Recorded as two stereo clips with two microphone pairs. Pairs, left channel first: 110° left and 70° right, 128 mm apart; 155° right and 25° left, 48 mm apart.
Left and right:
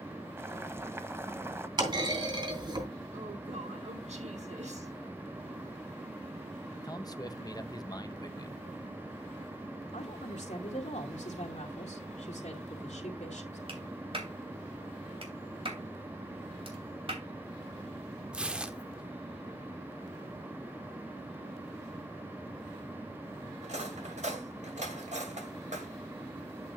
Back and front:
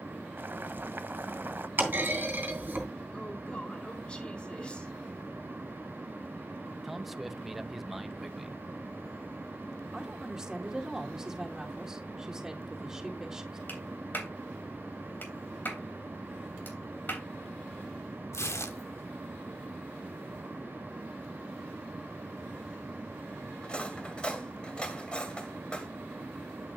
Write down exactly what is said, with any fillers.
God, oh Jesus. Tom Swift made up his mind quickly. I don't understand it at all, Missus Van Raffles, she said with a sheepish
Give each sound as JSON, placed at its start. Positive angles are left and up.
{"t": 0.4, "sound": "boiling", "azimuth_deg": -5, "distance_m": 1.1}
{"t": 1.8, "sound": "a clunk", "azimuth_deg": -20, "distance_m": 3.0}
{"t": 3.1, "sound": "a woman speaking", "azimuth_deg": -90, "distance_m": 1.9}
{"t": 6.8, "sound": "a man speaking", "azimuth_deg": 115, "distance_m": 0.8}
{"t": 9.9, "sound": "a woman speaking", "azimuth_deg": 105, "distance_m": 2.5}
{"t": 13.7, "sound": "a clap", "azimuth_deg": -110, "distance_m": 3.5}
{"t": 18.3, "sound": "tearing paper", "azimuth_deg": -150, "distance_m": 1.2}
{"t": 23.6, "sound": "cutlery clinking", "azimuth_deg": -85, "distance_m": 2.0}